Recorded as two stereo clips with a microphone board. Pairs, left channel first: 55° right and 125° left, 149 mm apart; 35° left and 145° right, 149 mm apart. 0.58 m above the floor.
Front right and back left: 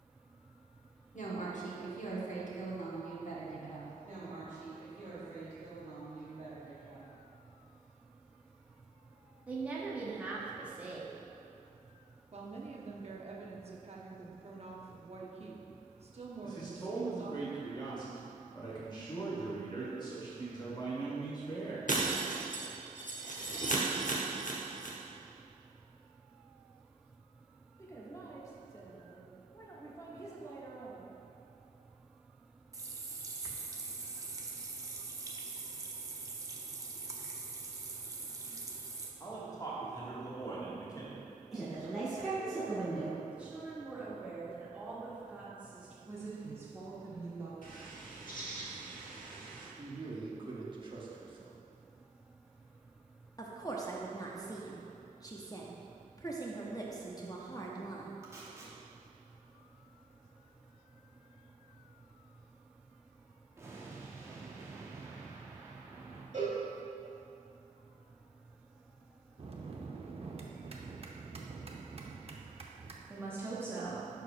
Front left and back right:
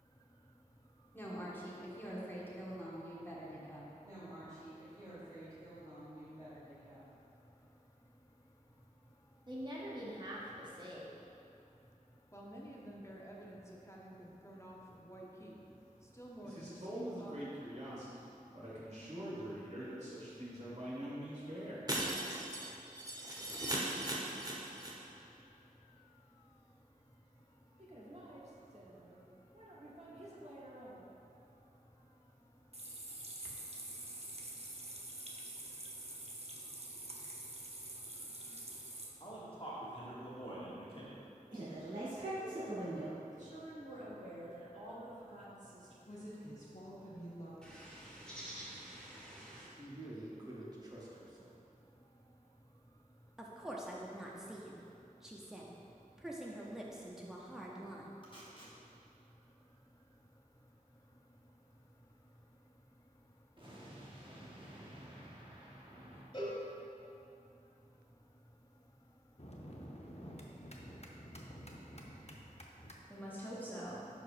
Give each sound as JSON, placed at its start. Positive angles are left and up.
{"t": 1.1, "sound": "a woman speaking", "azimuth_deg": -40, "distance_m": 1.2}
{"t": 4.0, "sound": "a woman speaking", "azimuth_deg": 155, "distance_m": 2.0}
{"t": 9.5, "sound": "a woman speaking", "azimuth_deg": -165, "distance_m": 1.1}
{"t": 12.3, "sound": "a woman speaking", "azimuth_deg": 100, "distance_m": 0.8}
{"t": 16.4, "sound": "a man speaking", "azimuth_deg": -115, "distance_m": 1.9}
{"t": 21.9, "sound": "breaking glass", "azimuth_deg": -80, "distance_m": 0.9}
{"t": 27.8, "sound": "a woman speaking", "azimuth_deg": -120, "distance_m": 1.2}
{"t": 32.7, "sound": "a running tap", "azimuth_deg": -175, "distance_m": 0.6}
{"t": 39.2, "sound": "a man speaking", "azimuth_deg": 0, "distance_m": 1.3}
{"t": 41.5, "sound": "a woman speaking", "azimuth_deg": -150, "distance_m": 1.8}
{"t": 43.3, "sound": "a woman speaking", "azimuth_deg": -155, "distance_m": 1.6}
{"t": 46.1, "sound": "a woman speaking", "azimuth_deg": 55, "distance_m": 1.1}
{"t": 47.6, "sound": "a bird", "azimuth_deg": -50, "distance_m": 1.3}
{"t": 49.8, "sound": "a man speaking", "azimuth_deg": 165, "distance_m": 1.0}
{"t": 53.4, "sound": "a woman speaking", "azimuth_deg": -65, "distance_m": 0.6}
{"t": 58.2, "sound": "tape being pulled", "azimuth_deg": 65, "distance_m": 1.1}
{"t": 63.6, "sound": "an explosion", "azimuth_deg": -175, "distance_m": 1.0}
{"t": 66.3, "sound": "a cowbell", "azimuth_deg": 90, "distance_m": 1.3}
{"t": 69.4, "sound": "a bell", "azimuth_deg": 75, "distance_m": 0.6}
{"t": 73.1, "sound": "a woman speaking", "azimuth_deg": 85, "distance_m": 1.0}